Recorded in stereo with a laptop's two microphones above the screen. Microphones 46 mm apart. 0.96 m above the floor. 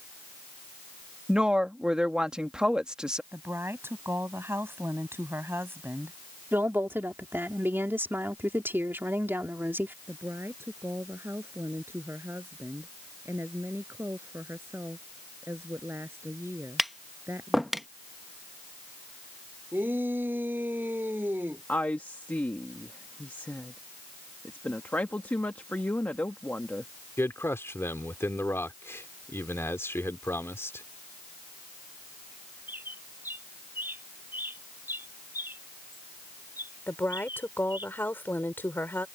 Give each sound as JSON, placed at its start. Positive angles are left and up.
{"t": 1.3, "sound": "a woman speaking", "side_deg": -20}
{"t": 3.3, "sound": "a woman speaking", "side_deg": -65}
{"t": 6.5, "sound": "a woman speaking", "side_deg": -60}
{"t": 10.1, "sound": "a woman speaking", "side_deg": -80}
{"t": 16.8, "sound": "tapping", "side_deg": -5}
{"t": 19.7, "sound": "a shout", "side_deg": -55}
{"t": 21.7, "sound": "a woman speaking", "side_deg": 50}
{"t": 27.2, "sound": "a man speaking", "side_deg": 85}
{"t": 32.3, "sound": "a bird", "side_deg": -55}
{"t": 36.9, "sound": "a woman speaking", "side_deg": 55}